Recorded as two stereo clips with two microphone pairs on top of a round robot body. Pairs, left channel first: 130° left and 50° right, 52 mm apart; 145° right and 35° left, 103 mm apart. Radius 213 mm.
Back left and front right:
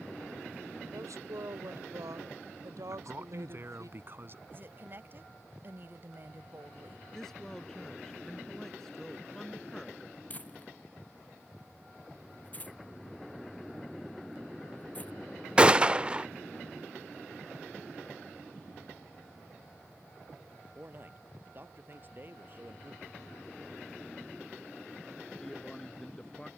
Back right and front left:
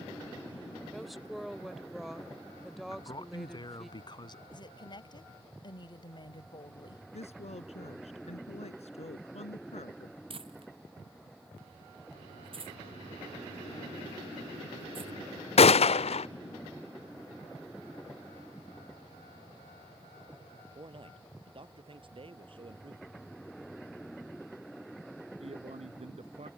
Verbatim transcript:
No squirrel went wrong. The dogs brought you there because of... Is it connected? Anita demanded boldly. This well charged and polite stroll on the park. Poor night. The doctor thinks Dave will show improvement. Giovanni did the front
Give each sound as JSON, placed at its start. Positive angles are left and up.
{"t": 0.9, "sound": "a woman speaking", "azimuth_deg": -50}
{"t": 2.9, "sound": "a man speaking", "azimuth_deg": -95}
{"t": 4.5, "sound": "a woman speaking", "azimuth_deg": -95}
{"t": 7.1, "sound": "a woman speaking", "azimuth_deg": -145}
{"t": 10.3, "sound": "crumpling", "azimuth_deg": 70}
{"t": 15.6, "sound": "a gunshot", "azimuth_deg": -120}
{"t": 20.8, "sound": "a man speaking", "azimuth_deg": 0}
{"t": 25.4, "sound": "a man speaking", "azimuth_deg": 50}